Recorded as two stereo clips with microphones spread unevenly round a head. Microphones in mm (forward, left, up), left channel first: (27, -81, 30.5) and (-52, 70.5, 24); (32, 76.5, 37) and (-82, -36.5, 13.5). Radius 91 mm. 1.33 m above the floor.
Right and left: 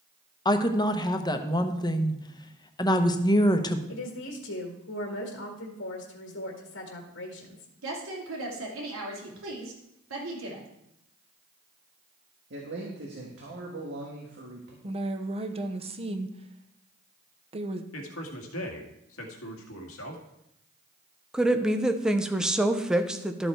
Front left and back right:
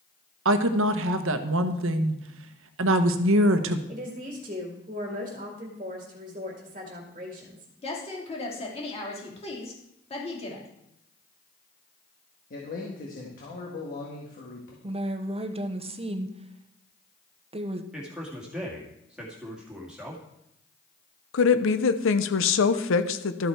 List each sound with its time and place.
0.5 s a woman speaking: 130° right, 0.9 m
3.9 s a woman speaking: 70° right, 1.7 m
7.8 s a woman speaking: 100° left, 3 m
12.5 s a man speaking: 85° left, 1.8 m
14.8 s a woman speaking: 175° left, 1.1 m
17.9 s a man speaking: 50° right, 2 m
21.3 s a woman speaking: 30° left, 0.8 m